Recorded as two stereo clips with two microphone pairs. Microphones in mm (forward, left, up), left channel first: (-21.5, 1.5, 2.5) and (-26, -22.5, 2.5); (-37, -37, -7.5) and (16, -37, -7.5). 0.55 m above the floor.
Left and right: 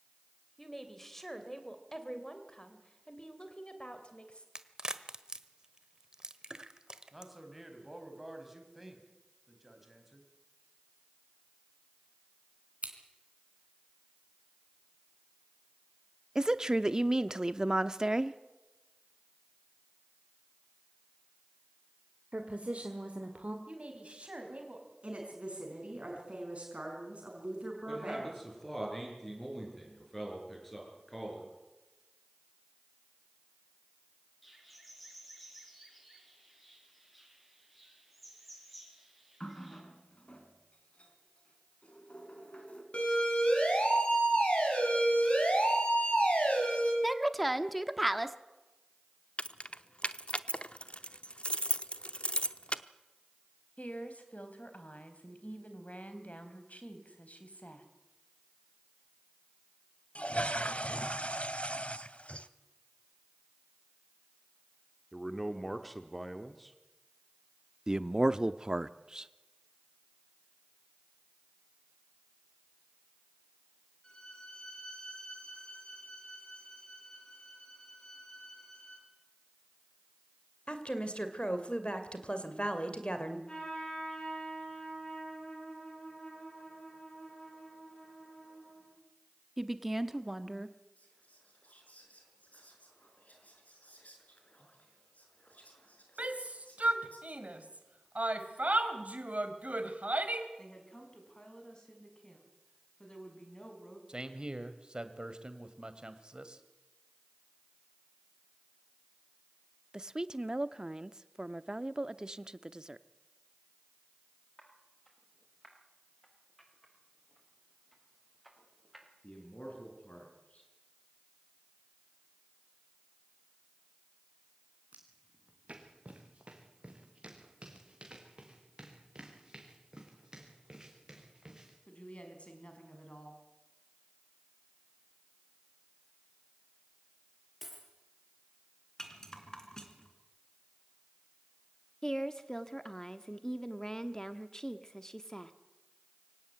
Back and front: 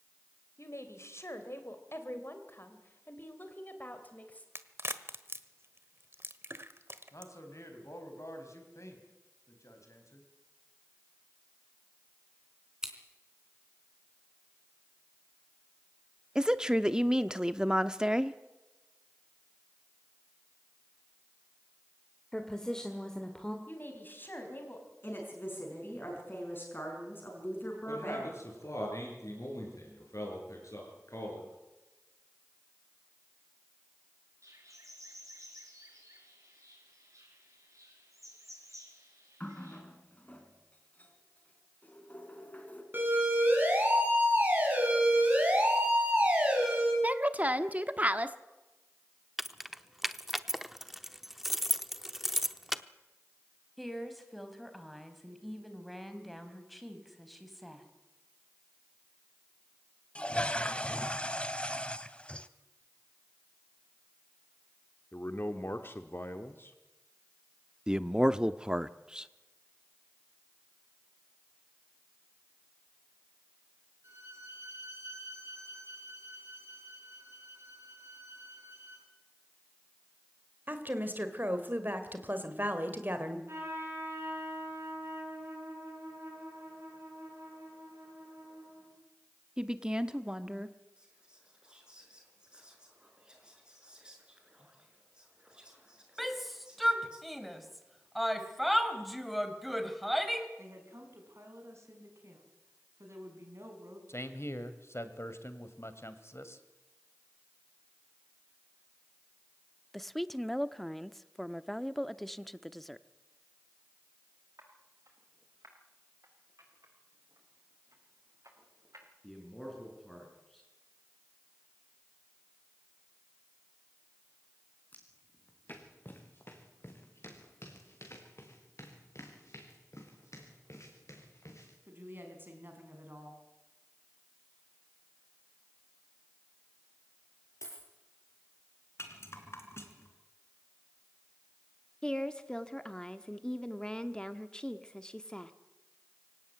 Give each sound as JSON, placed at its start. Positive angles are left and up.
{"t": 0.6, "sound": "a woman speaking", "azimuth_deg": 165, "distance_m": 3.0}
{"t": 4.5, "sound": "a crack", "azimuth_deg": -40, "distance_m": 1.3}
{"t": 7.1, "sound": "a man speaking", "azimuth_deg": 180, "distance_m": 4.5}
{"t": 12.8, "sound": "scissors", "azimuth_deg": -80, "distance_m": 3.0}
{"t": 16.4, "sound": "a woman speaking", "azimuth_deg": -65, "distance_m": 0.7}
{"t": 22.3, "sound": "a woman speaking", "azimuth_deg": -105, "distance_m": 1.9}
{"t": 23.7, "sound": "a woman speaking", "azimuth_deg": -130, "distance_m": 4.5}
{"t": 25.0, "sound": "a woman speaking", "azimuth_deg": -135, "distance_m": 5.0}
{"t": 27.9, "sound": "a man speaking", "azimuth_deg": 165, "distance_m": 8.5}
{"t": 34.4, "sound": "a bird", "azimuth_deg": -5, "distance_m": 6.0}
{"t": 39.4, "sound": "a running tap", "azimuth_deg": 120, "distance_m": 3.5}
{"t": 42.9, "sound": "a siren", "azimuth_deg": 50, "distance_m": 7.0}
{"t": 47.0, "sound": "a woman speaking", "azimuth_deg": -5, "distance_m": 1.1}
{"t": 49.4, "sound": "keys jangling", "azimuth_deg": 85, "distance_m": 0.7}
{"t": 53.8, "sound": "a woman speaking", "azimuth_deg": 90, "distance_m": 3.0}
{"t": 60.1, "sound": "a toilet flushing", "azimuth_deg": 115, "distance_m": 0.9}
{"t": 65.1, "sound": "a man speaking", "azimuth_deg": 170, "distance_m": 1.2}
{"t": 67.9, "sound": "a man speaking", "azimuth_deg": -65, "distance_m": 0.7}
{"t": 74.0, "sound": "a violin", "azimuth_deg": 35, "distance_m": 7.0}
{"t": 80.7, "sound": "a woman speaking", "azimuth_deg": 45, "distance_m": 2.5}
{"t": 83.5, "sound": "a trumpet", "azimuth_deg": 35, "distance_m": 9.5}
{"t": 89.6, "sound": "a woman speaking", "azimuth_deg": -40, "distance_m": 1.2}
{"t": 91.0, "sound": "whispering", "azimuth_deg": 75, "distance_m": 6.0}
{"t": 96.2, "sound": "a shout", "azimuth_deg": -90, "distance_m": 3.0}
{"t": 100.6, "sound": "a woman speaking", "azimuth_deg": 25, "distance_m": 5.5}
{"t": 104.1, "sound": "a man speaking", "azimuth_deg": -150, "distance_m": 2.0}
{"t": 109.9, "sound": "a woman speaking", "azimuth_deg": -100, "distance_m": 0.7}
{"t": 114.6, "sound": "footsteps", "azimuth_deg": 15, "distance_m": 7.5}
{"t": 119.2, "sound": "a man speaking", "azimuth_deg": 95, "distance_m": 6.0}
{"t": 124.9, "sound": "footsteps", "azimuth_deg": -120, "distance_m": 3.0}
{"t": 131.9, "sound": "a woman speaking", "azimuth_deg": 45, "distance_m": 4.0}
{"t": 137.6, "sound": "a dropped coin", "azimuth_deg": 175, "distance_m": 7.0}
{"t": 139.0, "sound": "a rattle", "azimuth_deg": 145, "distance_m": 3.0}
{"t": 142.0, "sound": "a woman speaking", "azimuth_deg": 125, "distance_m": 1.1}